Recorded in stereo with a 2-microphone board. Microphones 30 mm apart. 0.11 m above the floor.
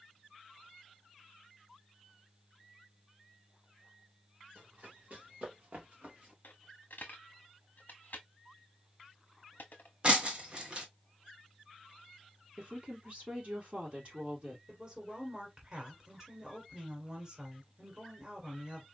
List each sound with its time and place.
4.5 s running footsteps: 55° right (ahead or behind), 3 m; by 6.3 s 40° right (ahead or behind), 2 m
6.4 s a dropped coin: 70° left (ahead or behind), 0.9 m
10.0 s breaking glass: 35° right (ahead or behind), 0.9 m
12.6 s a woman speaking: 40° right (ahead or behind), 2.5 m
14.7 s a woman speaking: 25° right (ahead or behind), 1.8 m